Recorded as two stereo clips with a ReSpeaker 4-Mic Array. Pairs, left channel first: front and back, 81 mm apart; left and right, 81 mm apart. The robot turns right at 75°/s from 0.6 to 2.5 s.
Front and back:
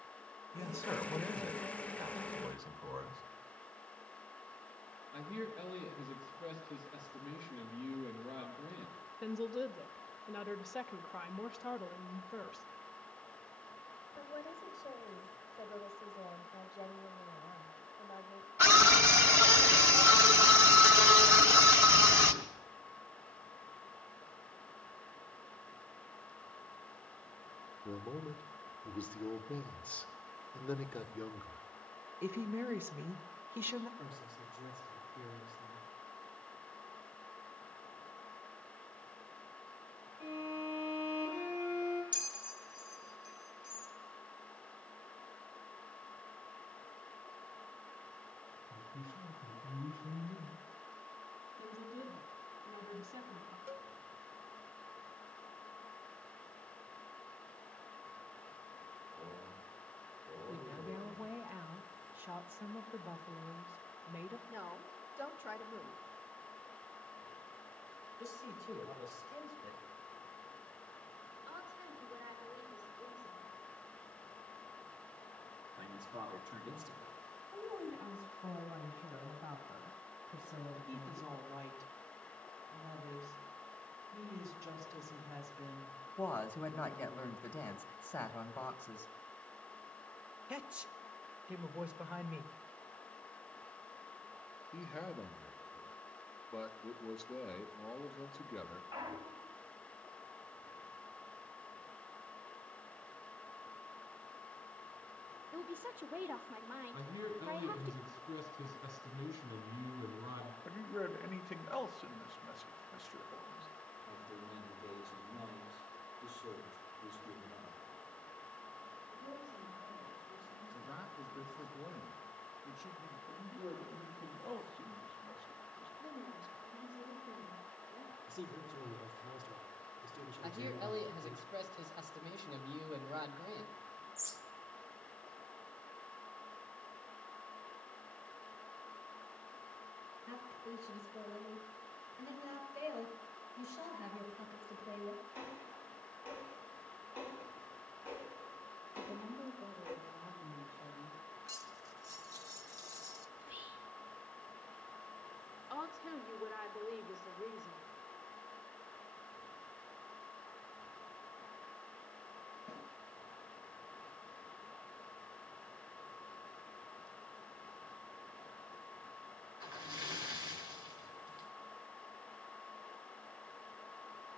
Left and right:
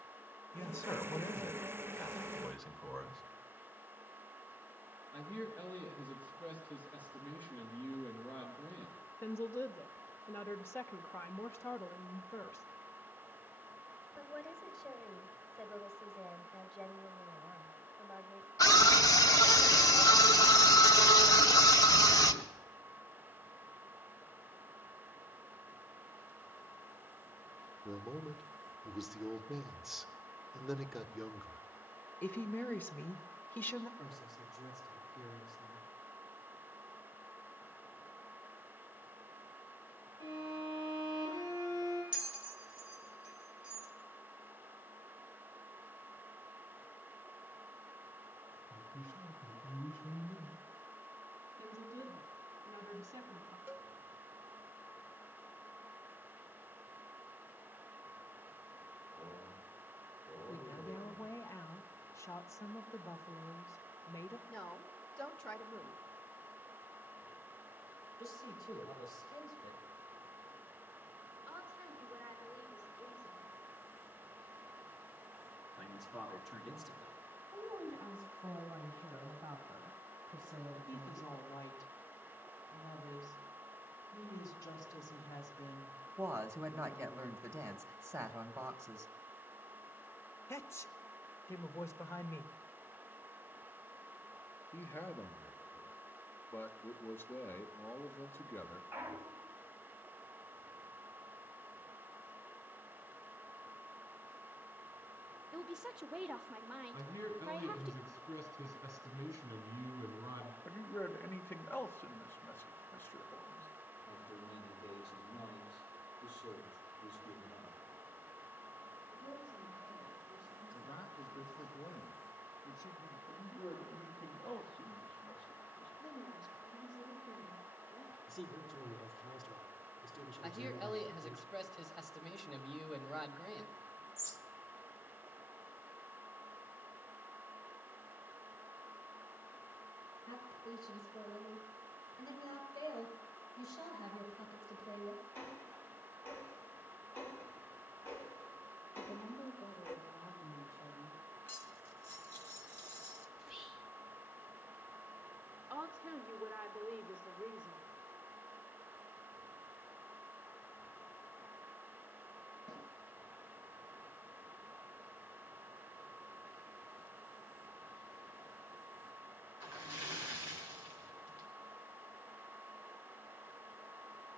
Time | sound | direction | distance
0.5 | a man speaking | 35° left | 1.3 m
5.1 | a man speaking | 155° left | 5 m
9.2 | a woman speaking | 80° left | 0.8 m
14.2 | a woman speaking | 5° left | 1.3 m
18.6 | a scream | 125° left | 2.5 m
27.9 | a man speaking | 10° right | 0.8 m
32.2 | a woman speaking | 140° left | 1.0 m
34.0 | a man speaking | straight behind | 6 m
40.2 | a violin | 120° left | 10 m
42.1 | a bell | 170° right | 3.5 m
48.7 | a man speaking | 155° right | 5.5 m
51.6 | a woman speaking | 145° right | 3.5 m
53.7 | a cowbell | 140° right | 0.9 m
59.2 | a man speaking | 140° left | 5.5 m
60.5 | a woman speaking | 120° left | 1.0 m
64.5 | a woman speaking | 145° left | 1.4 m
68.2 | a man speaking | 130° left | 6.5 m
71.5 | a woman speaking | 160° right | 5 m
75.8 | a man speaking | straight behind | 4.5 m
77.5 | a woman speaking | 145° right | 2.5 m
80.9 | a woman speaking | 135° left | 4 m
86.2 | a woman speaking | 60° right | 1.1 m
90.5 | a man speaking | 115° left | 0.9 m
94.7 | a man speaking | 75° left | 0.9 m
98.9 | a clunk | 150° right | 1.1 m
105.5 | a woman speaking | 155° right | 0.9 m
106.9 | a man speaking | 145° right | 5 m
110.7 | a man speaking | 85° left | 1.2 m
114.1 | a man speaking | 145° left | 7.5 m
119.1 | a woman speaking | 165° right | 6.5 m
120.7 | a man speaking | 90° left | 2 m
123.3 | a man speaking | 155° left | 8.5 m
126.0 | a woman speaking | 170° right | 5.5 m
128.3 | a man speaking | straight behind | 6 m
130.4 | a man speaking | 175° right | 1.6 m
134.2 | a bird | 130° right | 1.5 m
140.3 | a woman speaking | 130° left | 6.5 m
145.3 | ticking | 135° left | 1.6 m
149.0 | a woman speaking | 130° left | 2 m
151.5 | cutlery clinking | 150° left | 1.2 m
153.4 | whispering | 160° right | 0.9 m
155.7 | a woman speaking | 105° right | 1.0 m
162.7 | a snare drum | 130° left | 6.5 m
169.6 | a splash | 155° right | 4.5 m